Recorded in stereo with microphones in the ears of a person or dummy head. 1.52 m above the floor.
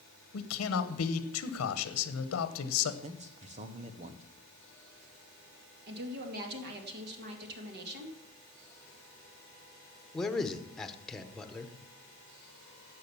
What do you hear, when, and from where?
0.3 s a man speaking: 80° left, 1.2 m
3.0 s a man speaking: 35° right (ahead or behind), 1.0 m
5.9 s a woman speaking: 60° right (ahead or behind), 2 m
10.1 s a man speaking: 5° left (ahead or behind), 1.1 m